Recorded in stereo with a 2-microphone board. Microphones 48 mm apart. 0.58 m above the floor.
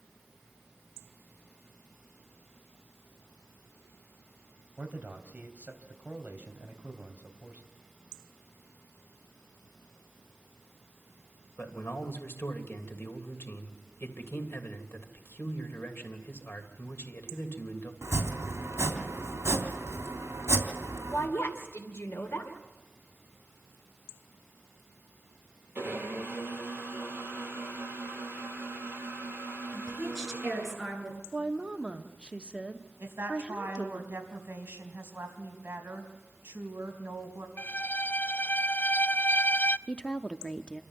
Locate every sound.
4.8 s a man speaking: 35° right (ahead or behind), 3.5 m
11.6 s a man speaking: 55° left (ahead or behind), 2.5 m
18.0 s chopping: 75° right (ahead or behind), 3 m
21.1 s a woman speaking: 55° left (ahead or behind), 2.5 m
25.8 s a blender: 40° right (ahead or behind), 9 m
29.7 s a woman speaking: 5° right (ahead or behind), 8.5 m
31.3 s a woman speaking: 25° right (ahead or behind), 1.3 m
33.0 s a woman speaking: 55° right (ahead or behind), 4 m
37.6 s a violin: 45° left (ahead or behind), 0.5 m
39.9 s a woman speaking: 20° left (ahead or behind), 0.7 m